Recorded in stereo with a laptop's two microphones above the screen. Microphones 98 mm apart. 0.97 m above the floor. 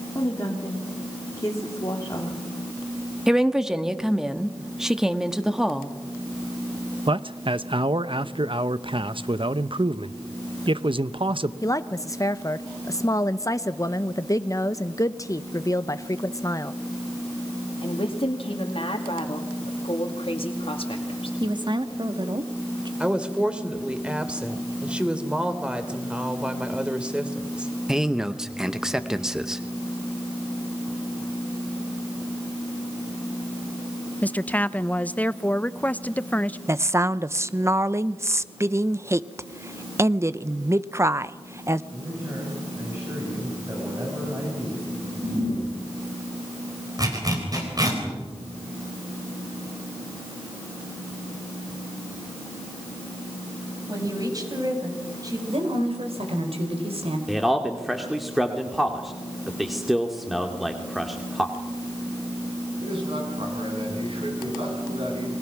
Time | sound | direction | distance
0.1 | a woman speaking | 35° left (ahead or behind) | 2.5 m
3.3 | a woman speaking | 5° right (ahead or behind) | 1.6 m
7.1 | a man speaking | 60° right (ahead or behind) | 0.7 m
11.6 | a woman speaking | 35° left (ahead or behind) | 0.7 m
17.8 | a woman speaking | 70° left (ahead or behind) | 2 m
21.4 | a woman speaking | 50° right (ahead or behind) | 1.2 m
23.0 | a woman speaking | 10° right (ahead or behind) | 3 m
27.9 | a man speaking | 5° right (ahead or behind) | 0.9 m
34.2 | a woman speaking | 15° left (ahead or behind) | 0.7 m
36.7 | a woman speaking | 30° right (ahead or behind) | 0.6 m
41.9 | a man speaking | 25° right (ahead or behind) | 5 m
44.9 | a whoosh | 80° right | 8 m
47.0 | a zipper | 40° right (ahead or behind) | 4 m
53.9 | a woman speaking | 40° right (ahead or behind) | 5.5 m
55.5 | a woman speaking | 80° right | 4.5 m
57.3 | a man speaking | centre (ahead or behind) | 2 m
62.8 | a man speaking | 70° right (ahead or behind) | 9 m